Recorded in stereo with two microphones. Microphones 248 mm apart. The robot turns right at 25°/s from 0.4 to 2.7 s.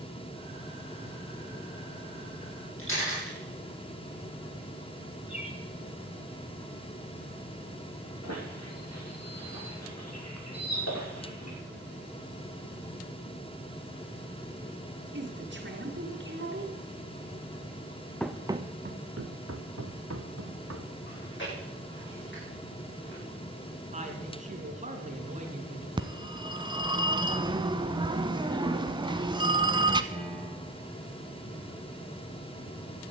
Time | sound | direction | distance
2.8 | a camera shutter | 55° left (ahead or behind) | 6.5 m
5.3 | a bird | 5° right (ahead or behind) | 2.5 m
8.2 | a squeak | 85° left | 4.5 m
15.1 | a woman speaking | 50° right (ahead or behind) | 2 m
18.2 | running footsteps | 5° left (ahead or behind) | 0.9 m
21.1 | chewing | 50° left (ahead or behind) | 7.5 m
23.9 | a woman speaking | 30° right (ahead or behind) | 2.0 m
26.0 | a phone ringing | 20° right (ahead or behind) | 0.7 m
30.1 | a piano | 25° right (ahead or behind) | 2 m